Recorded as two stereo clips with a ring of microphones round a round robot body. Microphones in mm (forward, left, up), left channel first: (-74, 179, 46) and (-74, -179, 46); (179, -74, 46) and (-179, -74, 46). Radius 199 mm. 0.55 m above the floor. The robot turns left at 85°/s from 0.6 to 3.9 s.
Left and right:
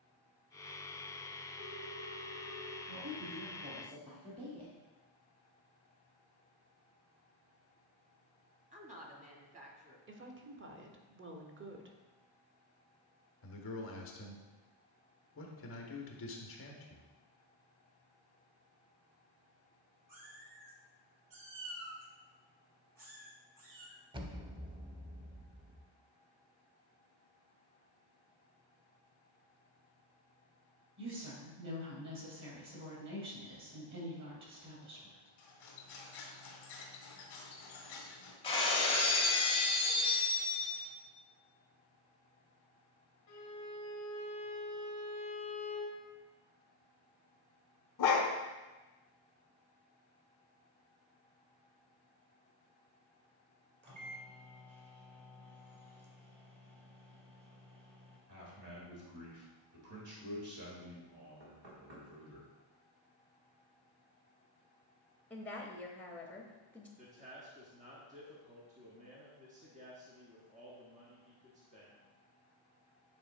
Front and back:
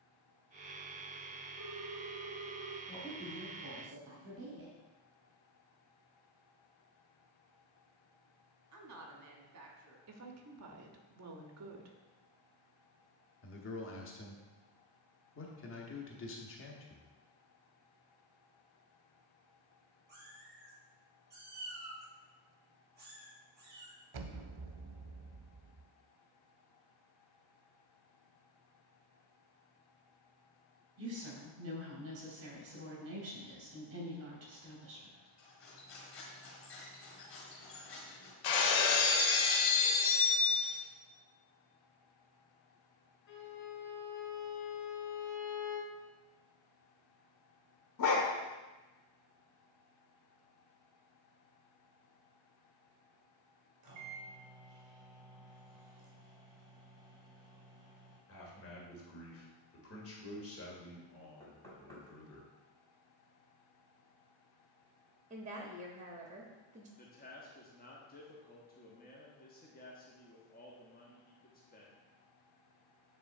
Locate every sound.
1.6 s a ringtone: 45° left, 1.7 m; by 2.8 s 60° right, 1.7 m
2.9 s a woman speaking: 65° right, 1.6 m; by 4.7 s 150° right, 1.6 m
8.7 s a woman speaking: 155° right, 1.5 m
10.1 s a woman speaking: 145° right, 1.0 m
13.4 s a man speaking: 45° left, 1.0 m
20.1 s a cat meowing: 115° right, 3.5 m
24.1 s an explosion: 165° right, 0.6 m
31.0 s a woman speaking: 130° right, 3.5 m
35.4 s cutlery clinking: 60° left, 1.5 m
38.4 s breaking glass: 15° left, 0.8 m
43.3 s a violin: 45° left, 1.7 m
48.0 s a dog barking: 45° left, 0.8 m
53.8 s a microwave: 150° right, 2 m
58.3 s a man speaking: 50° right, 2 m
61.4 s knocking: 80° right, 3 m
65.3 s a woman speaking: 170° left, 1.0 m
67.0 s a man speaking: 40° right, 1.1 m